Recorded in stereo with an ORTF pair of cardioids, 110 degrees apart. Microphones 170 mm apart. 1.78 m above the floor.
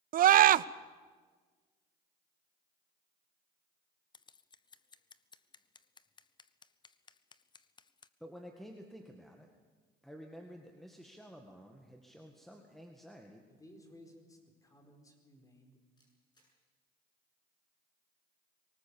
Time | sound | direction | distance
0.1 | a scream | 55° right | 0.6 m
4.1 | scissors | 25° left | 0.7 m
8.2 | a man speaking | straight ahead | 1.9 m
13.5 | a man speaking | 20° left | 4.5 m
16.0 | a camera shutter | 25° left | 7 m